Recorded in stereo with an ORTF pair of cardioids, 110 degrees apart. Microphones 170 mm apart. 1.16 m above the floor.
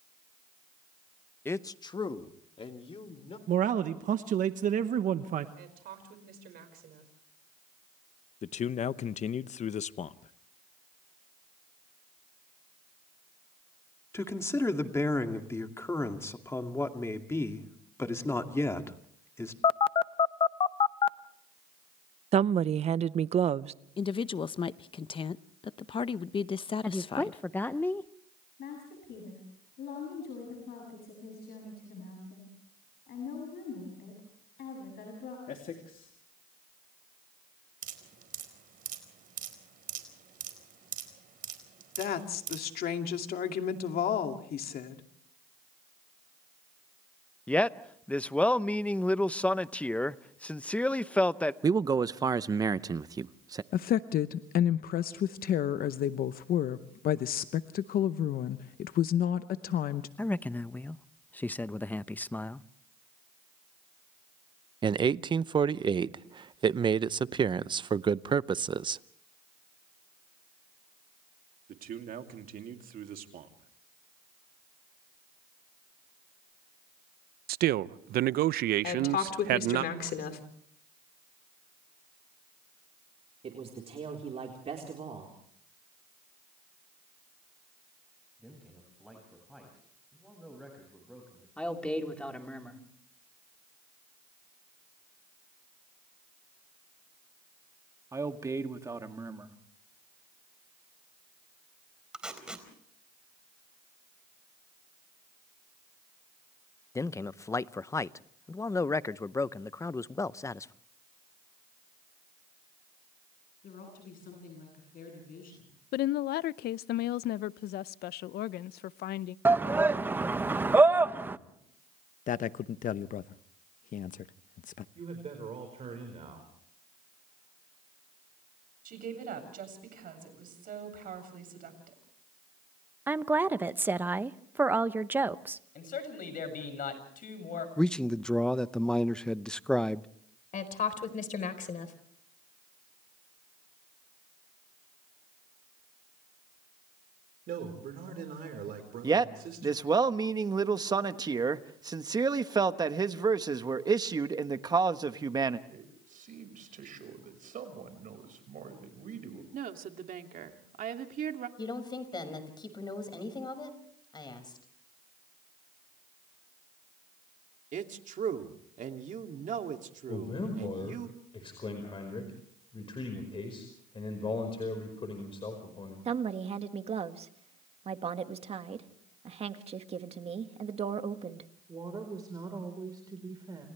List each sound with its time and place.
1.4 s a man speaking: 10° left, 0.8 m; by 3.4 s 35° left, 4 m
3.5 s a man speaking: 50° right, 1.1 m
5.6 s a woman speaking: 65° right, 5.5 m
8.4 s a man speaking: 45° left, 0.8 m
14.1 s a man speaking: 15° left, 2 m
19.6 s a phone buzzing: 35° left, 0.6 m
22.3 s a woman speaking: 40° right, 0.6 m
24.0 s a woman speaking: 30° left, 0.6 m
26.8 s a woman speaking: 10° left, 0.6 m
28.6 s a woman speaking: 65° left, 7.5 m
35.5 s a man speaking: 55° left, 3 m
37.8 s dripping: 55° right, 4.5 m
42.0 s a woman speaking: 65° left, 2.5 m
47.5 s a man speaking: 10° left, 0.8 m
51.6 s a man speaking: 20° right, 0.6 m
53.7 s a woman speaking: 60° left, 0.8 m
60.2 s a man speaking: 10° left, 0.7 m
64.8 s a man speaking: 30° right, 0.7 m
71.7 s a man speaking: 55° right, 2.5 m
77.5 s a man speaking: 65° right, 0.7 m
78.8 s a woman speaking: 65° left, 4 m
83.4 s a man speaking: 35° right, 4 m
88.4 s a man speaking: straight ahead, 6.5 m
91.6 s a man speaking: 5° left, 4 m
98.1 s a man speaking: 20° right, 2.5 m
102.1 s tape being pulled: 5° right, 4 m
107.0 s a man speaking: 20° left, 0.6 m
113.6 s a woman speaking: 55° left, 10 m
115.9 s a woman speaking: 70° left, 0.6 m
119.5 s a shout: 10° right, 1.0 m
122.3 s a man speaking: 50° left, 0.8 m
125.0 s a man speaking: 40° right, 5 m
128.8 s a woman speaking: 55° right, 7.5 m
133.1 s a woman speaking: 10° right, 0.9 m
135.8 s a man speaking: 55° left, 7 m
137.8 s a man speaking: 5° left, 0.7 m
140.5 s a woman speaking: 50° left, 4 m
147.5 s a man speaking: 60° right, 4.5 m
149.0 s a man speaking: 25° right, 1.2 m
155.7 s a man speaking: 50° right, 5.5 m
159.5 s a woman speaking: 55° right, 2.5 m
161.6 s a woman speaking: 25° left, 6 m
167.7 s a man speaking: 50° right, 2.5 m
170.1 s a man speaking: 30° left, 5 m
176.1 s a woman speaking: 35° right, 1.8 m
181.7 s a woman speaking: 25° right, 4.5 m